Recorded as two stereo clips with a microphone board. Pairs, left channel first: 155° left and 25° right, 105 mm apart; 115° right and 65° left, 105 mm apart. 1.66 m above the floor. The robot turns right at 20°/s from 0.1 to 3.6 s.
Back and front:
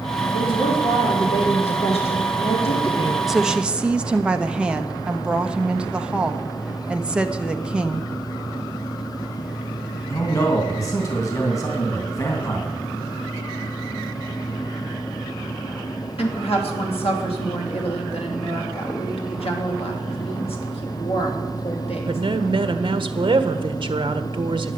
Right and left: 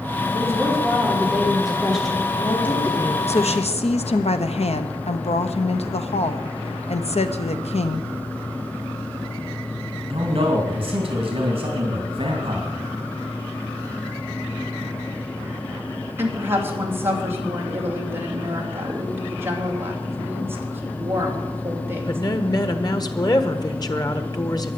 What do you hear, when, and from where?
0.3 s a woman speaking: 125° left, 4.5 m; by 3.2 s 175° right, 4.5 m
3.3 s a woman speaking: 110° right, 1.0 m; by 8.1 s 105° right, 1.0 m
10.1 s a man speaking: 100° left, 3 m
16.2 s a woman speaking: 135° left, 2.5 m
22.1 s a woman speaking: 60° right, 1.4 m